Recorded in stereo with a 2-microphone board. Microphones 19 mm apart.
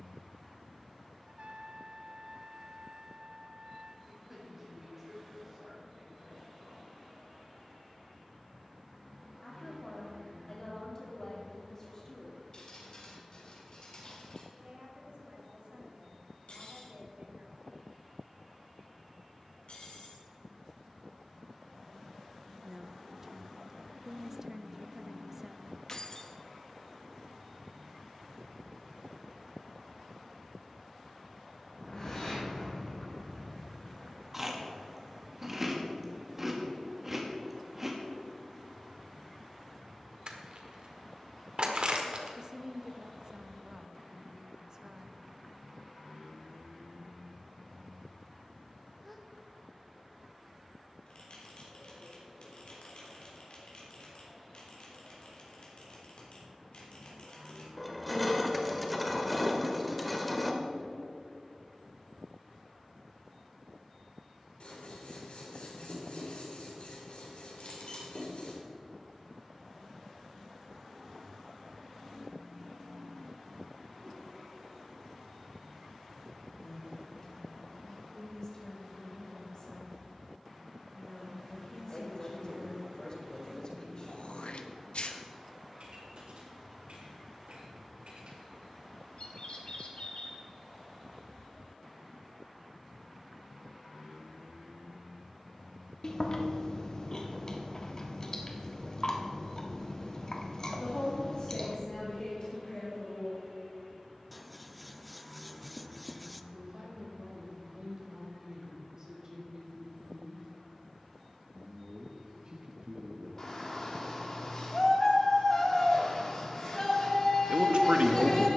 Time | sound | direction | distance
1.3 | a trumpet | 65° right (ahead or behind) | 0.7 m
4.0 | a woman speaking | 15° right (ahead or behind) | 4.5 m
9.4 | a woman speaking | 25° left (ahead or behind) | 1.9 m
12.5 | dripping | 50° left (ahead or behind) | 4 m
14.5 | a woman speaking | 65° right (ahead or behind) | 3 m
16.5 | cutlery clinking | 80° left | 3 m
22.6 | a woman speaking | 20° right (ahead or behind) | 0.6 m
25.9 | keys jangling | 35° left (ahead or behind) | 0.9 m
31.7 | a whoosh | 30° left (ahead or behind) | 3.5 m
34.3 | chewing | 15° right (ahead or behind) | 1.5 m
40.3 | crushing | 55° right (ahead or behind) | 1.6 m
42.4 | a woman speaking | 35° right (ahead or behind) | 1.0 m
49.0 | a gasp | centre (ahead or behind) | 1.3 m
51.1 | a bell | 60° left (ahead or behind) | 3.5 m
57.8 | crushing | centre (ahead or behind) | 1.3 m
64.6 | scissors | 80° left | 3.5 m
67.6 | a clink | 80° left | 2.5 m
74.0 | a whoosh | 35° left (ahead or behind) | 2.5 m
76.6 | a woman speaking | 30° left (ahead or behind) | 3.5 m
81.9 | a man speaking | 45° left (ahead or behind) | 4 m
84.1 | throat clearing | 65° left (ahead or behind) | 0.9 m
85.8 | a pop | 80° right | 4.5 m
89.2 | a bird | 70° left (ahead or behind) | 1.8 m
96.0 | chewing | 35° left (ahead or behind) | 1.4 m
100.8 | a woman speaking | 45° left (ahead or behind) | 2 m
104.3 | scissors | centre (ahead or behind) | 0.5 m
106.5 | a woman speaking | 40° right (ahead or behind) | 4.5 m
111.5 | a man speaking | 45° right (ahead or behind) | 1.2 m
113.4 | a shout | 30° left (ahead or behind) | 3 m
117.5 | a man speaking | 60° right (ahead or behind) | 1.3 m